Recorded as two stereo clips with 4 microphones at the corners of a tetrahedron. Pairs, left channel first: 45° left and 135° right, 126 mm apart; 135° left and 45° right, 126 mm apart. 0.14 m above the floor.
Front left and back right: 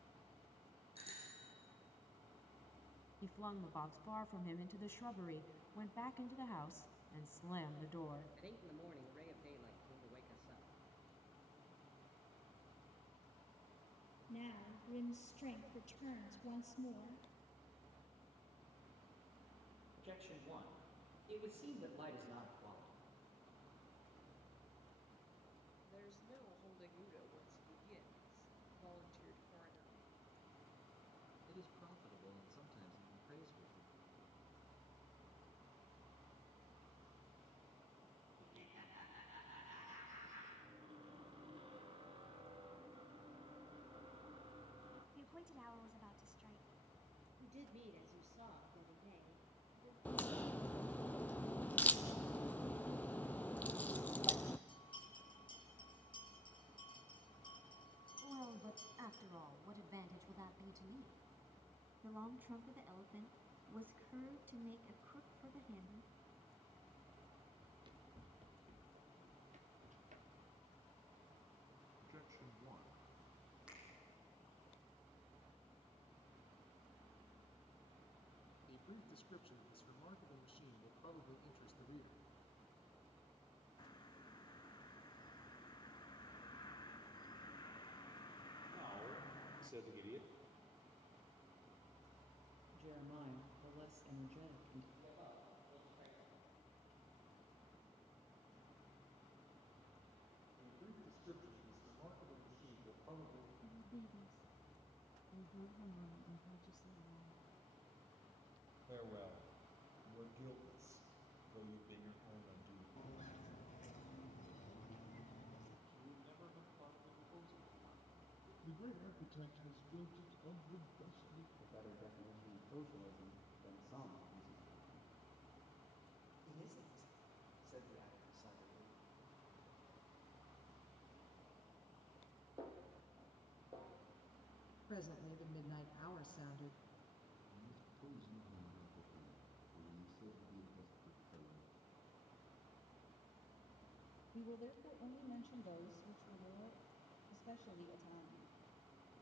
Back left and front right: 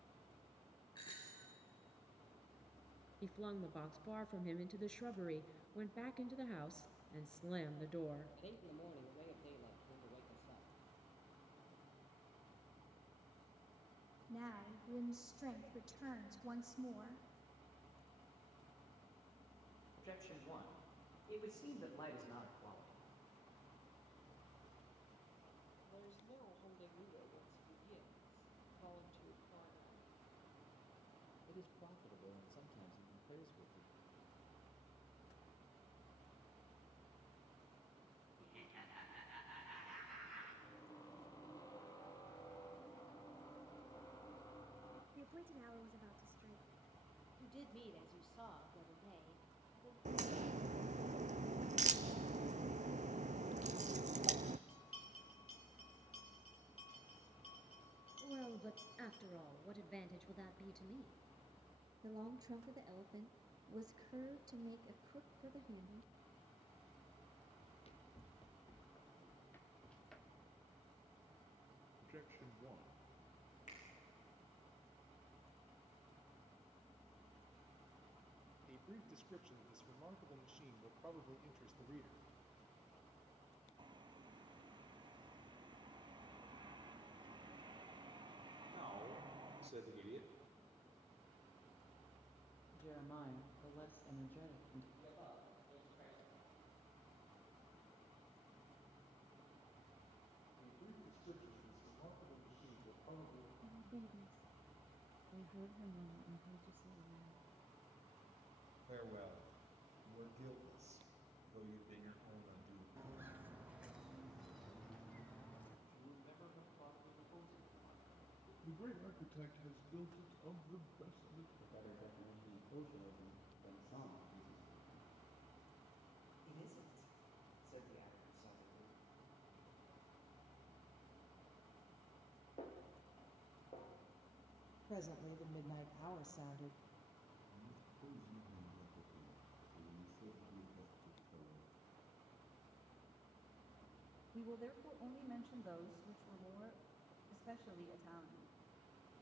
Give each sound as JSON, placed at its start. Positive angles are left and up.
{"t": 0.9, "sound": "a bicycle bell", "azimuth_deg": -170, "distance_m": 6.5}
{"t": 3.2, "sound": "a woman speaking", "azimuth_deg": 65, "distance_m": 1.0}
{"t": 8.4, "sound": "a man speaking", "azimuth_deg": 145, "distance_m": 3.0}
{"t": 14.3, "sound": "a woman speaking", "azimuth_deg": 40, "distance_m": 4.0}
{"t": 20.0, "sound": "a man speaking", "azimuth_deg": -165, "distance_m": 7.0}
{"t": 25.9, "sound": "a woman speaking", "azimuth_deg": 130, "distance_m": 3.0}
{"t": 31.5, "sound": "a man speaking", "azimuth_deg": 145, "distance_m": 2.5}
{"t": 38.4, "sound": "laughter", "azimuth_deg": -135, "distance_m": 9.0}
{"t": 40.6, "sound": "a squeak", "azimuth_deg": -170, "distance_m": 1.5}
{"t": 45.1, "sound": "a woman speaking", "azimuth_deg": -65, "distance_m": 1.0}
{"t": 47.4, "sound": "a woman speaking", "azimuth_deg": -140, "distance_m": 3.0}
{"t": 50.0, "sound": "a crack", "azimuth_deg": -30, "distance_m": 0.8}
{"t": 54.7, "sound": "a bell", "azimuth_deg": 95, "distance_m": 2.5}
{"t": 58.2, "sound": "a woman speaking", "azimuth_deg": -145, "distance_m": 1.5}
{"t": 62.0, "sound": "a woman speaking", "azimuth_deg": -70, "distance_m": 1.4}
{"t": 67.6, "sound": "running footsteps", "azimuth_deg": 170, "distance_m": 3.5}
{"t": 72.0, "sound": "a man speaking", "azimuth_deg": -100, "distance_m": 1.3}
{"t": 73.7, "sound": "a finger snap", "azimuth_deg": 145, "distance_m": 8.0}
{"t": 78.7, "sound": "a man speaking", "azimuth_deg": 35, "distance_m": 2.5}
{"t": 83.8, "sound": "a bird", "azimuth_deg": -5, "distance_m": 0.7}
{"t": 88.7, "sound": "a man speaking", "azimuth_deg": -75, "distance_m": 4.5}
{"t": 92.7, "sound": "a woman speaking", "azimuth_deg": -150, "distance_m": 4.0}
{"t": 95.0, "sound": "a man speaking", "azimuth_deg": -150, "distance_m": 7.5}
{"t": 100.6, "sound": "a man speaking", "azimuth_deg": 155, "distance_m": 7.0}
{"t": 103.6, "sound": "a woman speaking", "azimuth_deg": 15, "distance_m": 1.3}
{"t": 108.9, "sound": "a man speaking", "azimuth_deg": -70, "distance_m": 4.5}
{"t": 113.0, "sound": "footsteps", "azimuth_deg": 20, "distance_m": 2.5}
{"t": 115.9, "sound": "a man speaking", "azimuth_deg": 180, "distance_m": 6.0}
{"t": 118.6, "sound": "a man speaking", "azimuth_deg": 60, "distance_m": 2.5}
{"t": 121.6, "sound": "a man speaking", "azimuth_deg": 130, "distance_m": 6.0}
{"t": 126.5, "sound": "a man speaking", "azimuth_deg": 165, "distance_m": 8.0}
{"t": 132.6, "sound": "a snare drum", "azimuth_deg": 165, "distance_m": 4.0}
{"t": 134.9, "sound": "a woman speaking", "azimuth_deg": 85, "distance_m": 2.5}
{"t": 137.5, "sound": "a man speaking", "azimuth_deg": -80, "distance_m": 6.0}
{"t": 144.3, "sound": "a woman speaking", "azimuth_deg": 40, "distance_m": 4.0}